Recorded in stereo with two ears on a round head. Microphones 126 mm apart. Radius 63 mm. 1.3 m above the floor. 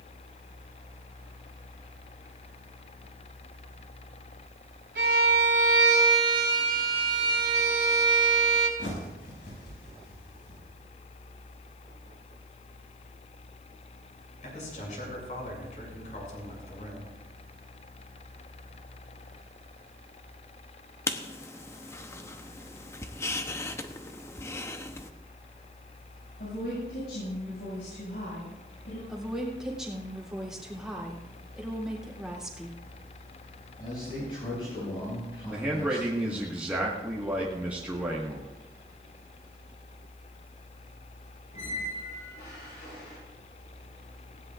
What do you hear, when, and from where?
5.0 s a violin: 75° right (ahead or behind), 3.5 m
8.8 s a bird: 75° left (ahead or behind), 6.5 m
14.4 s a man speaking: 55° left (ahead or behind), 7.5 m
21.1 s writing: 20° left (ahead or behind), 0.8 m
26.4 s a woman speaking: 85° left, 6.5 m
29.1 s a woman speaking: 5° right (ahead or behind), 3.5 m
33.8 s a man speaking: 35° left (ahead or behind), 7.5 m
35.5 s a man speaking: 10° right (ahead or behind), 1.7 m
41.5 s a squeak: 70° left (ahead or behind), 9 m